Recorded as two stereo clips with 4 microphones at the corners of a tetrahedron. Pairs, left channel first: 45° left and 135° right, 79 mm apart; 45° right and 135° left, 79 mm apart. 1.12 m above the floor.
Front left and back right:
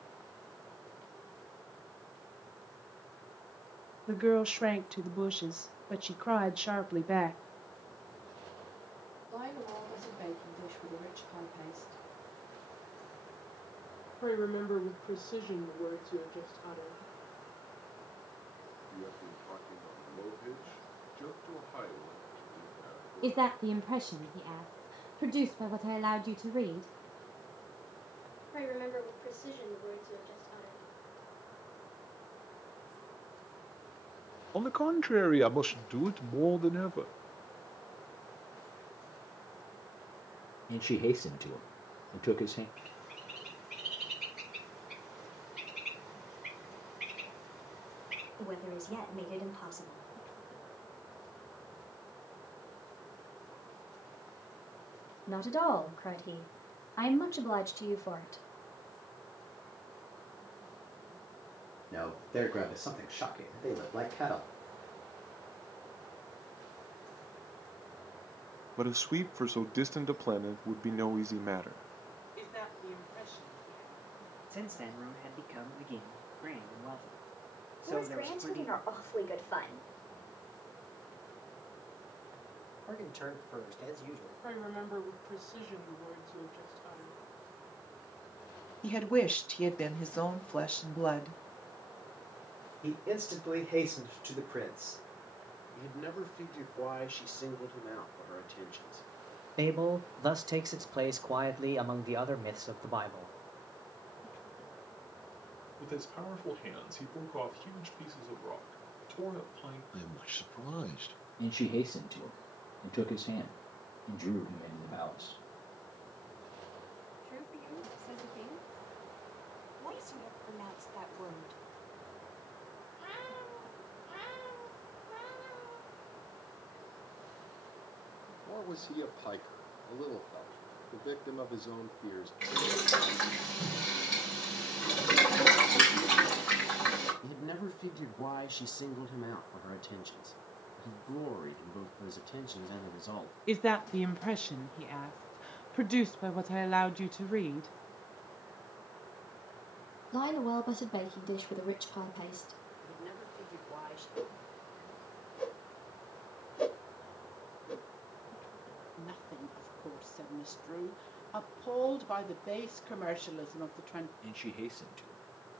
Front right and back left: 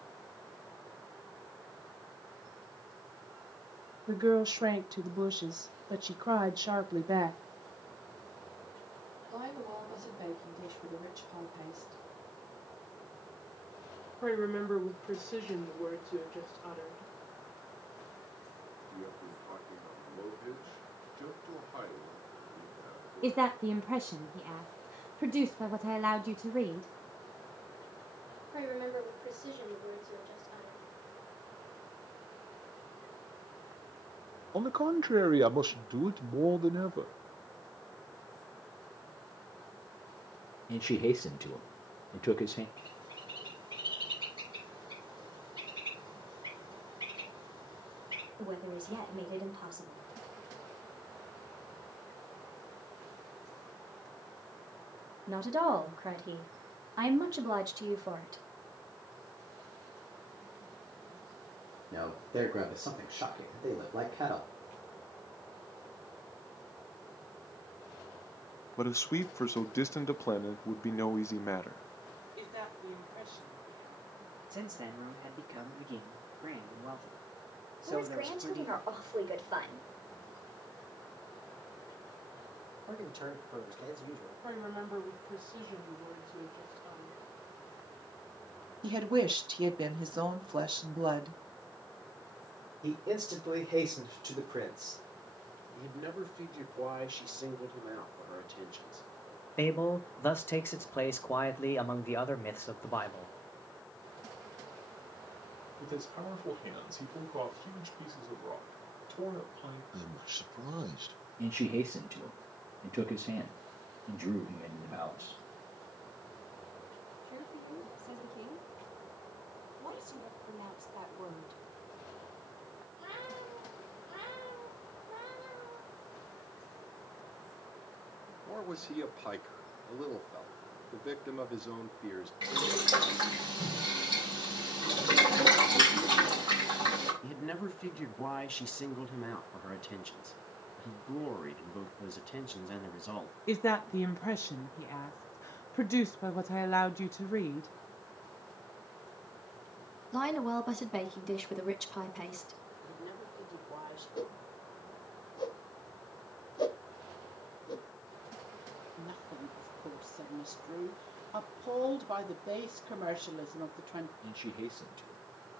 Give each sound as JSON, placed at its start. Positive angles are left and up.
{"t": 4.1, "sound": "a woman speaking", "azimuth_deg": 145, "distance_m": 1.1}
{"t": 9.3, "sound": "a woman speaking", "azimuth_deg": 170, "distance_m": 3.5}
{"t": 14.2, "sound": "a woman speaking", "azimuth_deg": 50, "distance_m": 1.6}
{"t": 18.8, "sound": "a man speaking", "azimuth_deg": 115, "distance_m": 3.0}
{"t": 23.2, "sound": "a woman speaking", "azimuth_deg": -165, "distance_m": 1.0}
{"t": 28.5, "sound": "a woman speaking", "azimuth_deg": 115, "distance_m": 3.5}
{"t": 34.5, "sound": "a man speaking", "azimuth_deg": 125, "distance_m": 0.6}
{"t": 40.7, "sound": "a man speaking", "azimuth_deg": 10, "distance_m": 0.8}
{"t": 42.8, "sound": "a bird", "azimuth_deg": 140, "distance_m": 8.0}
{"t": 48.4, "sound": "a woman speaking", "azimuth_deg": 130, "distance_m": 4.5}
{"t": 55.3, "sound": "a woman speaking", "azimuth_deg": 95, "distance_m": 1.6}
{"t": 61.9, "sound": "a man speaking", "azimuth_deg": 135, "distance_m": 2.5}
{"t": 68.8, "sound": "a man speaking", "azimuth_deg": -90, "distance_m": 0.7}
{"t": 72.4, "sound": "a woman speaking", "azimuth_deg": 115, "distance_m": 4.0}
{"t": 74.5, "sound": "a man speaking", "azimuth_deg": 160, "distance_m": 2.0}
{"t": 77.8, "sound": "a woman speaking", "azimuth_deg": 105, "distance_m": 3.5}
{"t": 82.9, "sound": "a man speaking", "azimuth_deg": 135, "distance_m": 5.5}
{"t": 84.4, "sound": "a woman speaking", "azimuth_deg": 135, "distance_m": 7.5}
{"t": 88.8, "sound": "a woman speaking", "azimuth_deg": 120, "distance_m": 1.6}
{"t": 92.8, "sound": "a man speaking", "azimuth_deg": 160, "distance_m": 3.0}
{"t": 95.8, "sound": "a man speaking", "azimuth_deg": 120, "distance_m": 3.5}
{"t": 99.6, "sound": "a man speaking", "azimuth_deg": -105, "distance_m": 1.2}
{"t": 105.8, "sound": "a man speaking", "azimuth_deg": 145, "distance_m": 4.5}
{"t": 109.9, "sound": "a man speaking", "azimuth_deg": 115, "distance_m": 1.2}
{"t": 111.4, "sound": "a man speaking", "azimuth_deg": 90, "distance_m": 2.0}
{"t": 117.2, "sound": "a woman speaking", "azimuth_deg": 145, "distance_m": 7.5}
{"t": 119.8, "sound": "a woman speaking", "azimuth_deg": 140, "distance_m": 8.0}
{"t": 123.0, "sound": "a cat meowing", "azimuth_deg": 130, "distance_m": 5.5}
{"t": 128.5, "sound": "a man speaking", "azimuth_deg": 50, "distance_m": 1.3}
{"t": 132.4, "sound": "boiling", "azimuth_deg": 125, "distance_m": 4.0}
{"t": 137.2, "sound": "a man speaking", "azimuth_deg": 30, "distance_m": 1.7}
{"t": 143.5, "sound": "a woman speaking", "azimuth_deg": -25, "distance_m": 0.5}
{"t": 150.1, "sound": "a woman speaking", "azimuth_deg": 40, "distance_m": 2.0}
{"t": 152.8, "sound": "a man speaking", "azimuth_deg": 140, "distance_m": 8.0}
{"t": 154.2, "sound": "a whoosh", "azimuth_deg": -30, "distance_m": 0.9}
{"t": 159.0, "sound": "a woman speaking", "azimuth_deg": 125, "distance_m": 1.8}
{"t": 164.2, "sound": "a man speaking", "azimuth_deg": 130, "distance_m": 2.0}